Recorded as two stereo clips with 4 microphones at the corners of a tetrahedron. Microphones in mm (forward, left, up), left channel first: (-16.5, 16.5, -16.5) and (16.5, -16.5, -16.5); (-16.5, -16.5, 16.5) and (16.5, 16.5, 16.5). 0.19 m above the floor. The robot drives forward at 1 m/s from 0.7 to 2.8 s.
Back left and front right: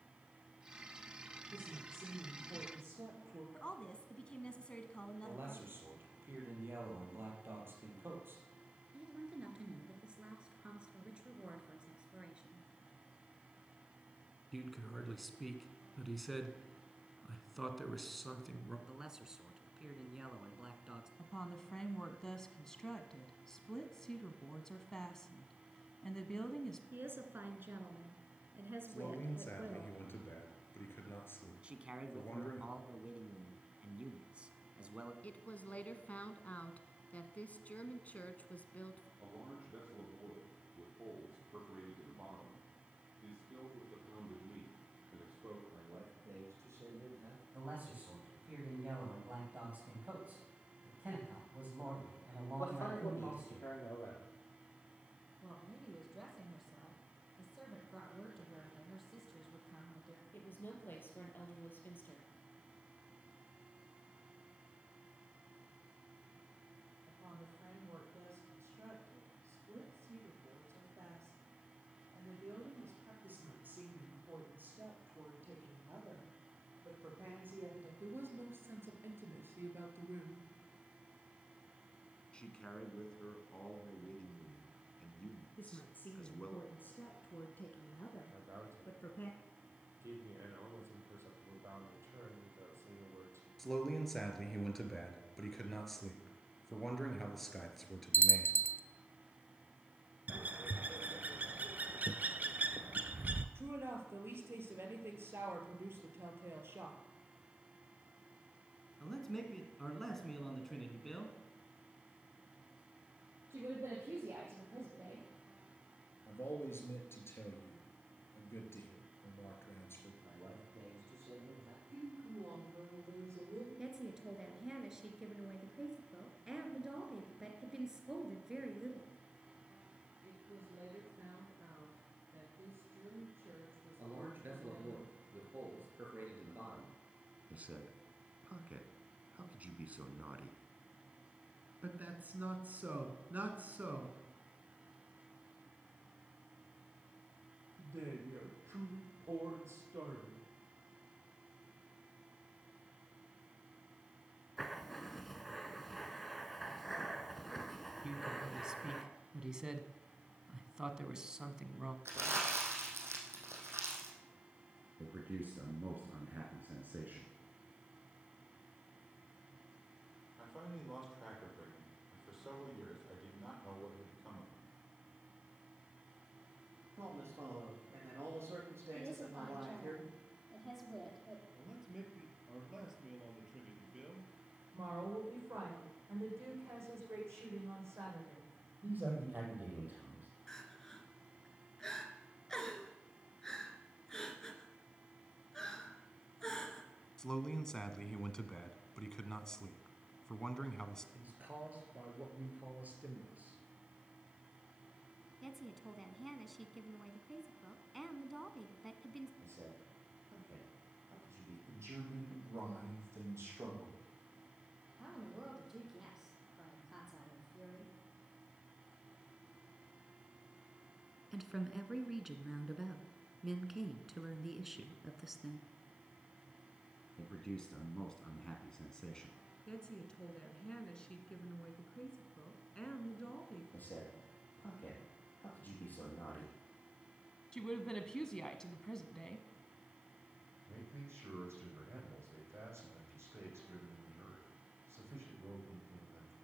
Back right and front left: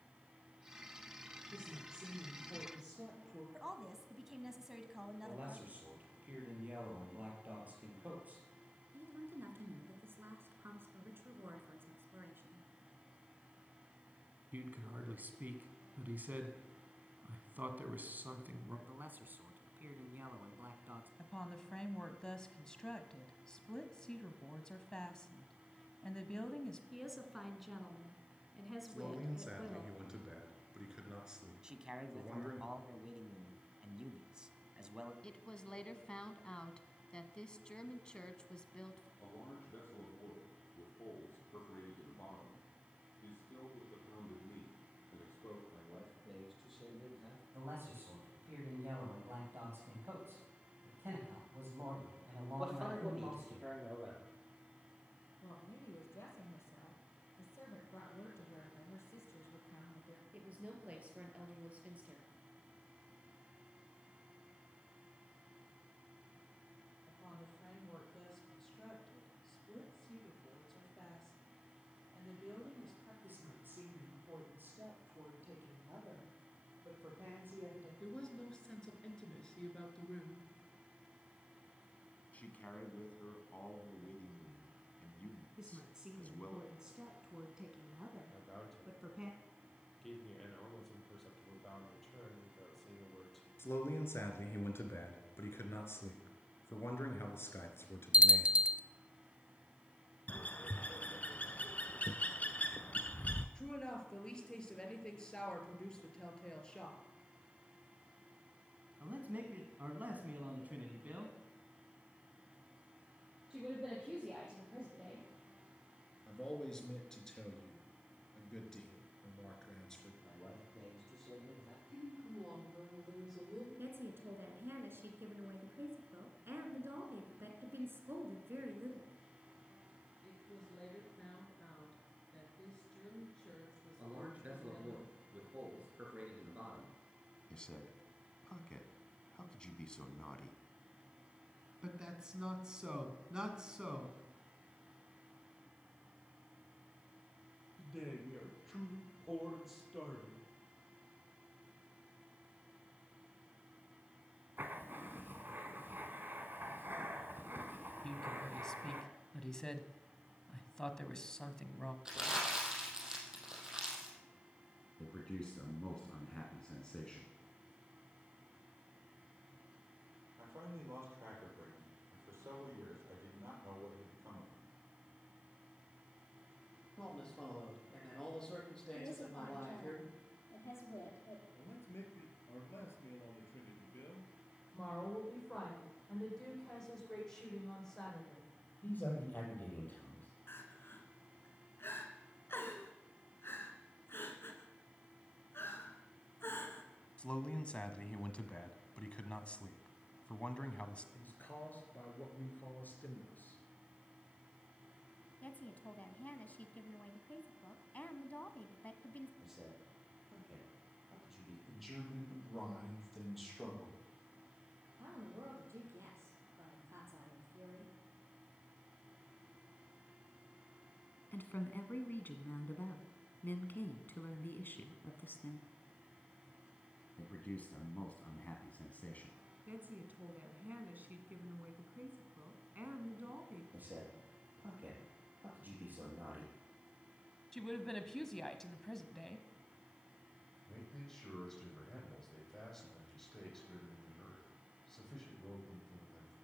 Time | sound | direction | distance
1.5 | a woman speaking | 30° right | 6 m
3.5 | a woman speaking | 110° left | 1.1 m
5.2 | a man speaking | 10° right | 5 m
8.9 | a woman speaking | 20° left | 2.5 m
14.5 | a man speaking | 50° left | 1.7 m
18.9 | a man speaking | 25° left | 1.7 m
21.2 | a woman speaking | 175° right | 1.1 m
26.9 | a woman speaking | 45° right | 2 m
28.9 | a man speaking | 115° left | 2.5 m
31.6 | a man speaking | 10° right | 1.3 m
35.2 | a woman speaking | 165° left | 1.2 m
39.2 | a man speaking | 95° right | 4.5 m
45.7 | a man speaking | 40° right | 5.5 m
47.5 | a man speaking | 10° left | 7.5 m
52.6 | a man speaking | 125° left | 5 m
55.4 | a woman speaking | 125° right | 5.5 m
60.3 | a woman speaking | 100° left | 4 m
67.1 | a woman speaking | 50° right | 6.5 m
73.2 | a woman speaking | straight ahead | 6 m
78.0 | a woman speaking | 65° right | 3.5 m
82.3 | a man speaking | 170° right | 1.9 m
85.6 | a woman speaking | 115° left | 1.7 m
88.3 | a man speaking | 50° right | 5 m
93.6 | a man speaking | 140° right | 3 m
98.1 | a bell | 20° right | 0.6 m
100.3 | a bird | 85° right | 1.1 m
103.5 | a woman speaking | 65° right | 3.5 m
109.0 | a man speaking | 60° left | 2 m
113.5 | a woman speaking | 30° right | 5 m
116.3 | a man speaking | 150° left | 4 m
120.2 | a man speaking | 55° right | 7.5 m
121.9 | a woman speaking | 40° right | 8 m
123.8 | a woman speaking | 30° left | 3 m
130.2 | a woman speaking | 65° right | 3.5 m
134.0 | a man speaking | 10° right | 3 m
137.5 | a man speaking | 75° right | 1.4 m
141.8 | a man speaking | 20° right | 2 m
147.8 | a man speaking | 40° right | 5 m
154.6 | writing | 50° left | 1.4 m
158.0 | a man speaking | 85° right | 1.0 m
162.1 | crumpling | 30° right | 3.5 m
165.0 | a man speaking | 70° right | 2 m
170.4 | a man speaking | 40° left | 7 m
177.0 | a man speaking | 60° right | 7 m
178.9 | a woman speaking | 130° right | 6.5 m
181.6 | a man speaking | 120° right | 3.5 m
184.7 | a woman speaking | 60° right | 7.5 m
188.8 | a man speaking | 90° right | 6 m
190.5 | crying | 145° right | 2 m
197.2 | a man speaking | 165° right | 1.3 m
201.1 | a man speaking | 90° right | 4 m
205.4 | a woman speaking | 135° right | 1.3 m
209.4 | a man speaking | 40° right | 6 m
211.7 | a man speaking | 45° right | 8 m
215.0 | a woman speaking | 35° left | 5.5 m
221.3 | a woman speaking | 125° right | 1.7 m
227.2 | a man speaking | 160° right | 1.3 m
229.7 | a woman speaking | 75° left | 2 m
233.7 | a man speaking | 90° left | 5 m
237.5 | a woman speaking | 160° left | 1.0 m
240.7 | a man speaking | 55° right | 8.5 m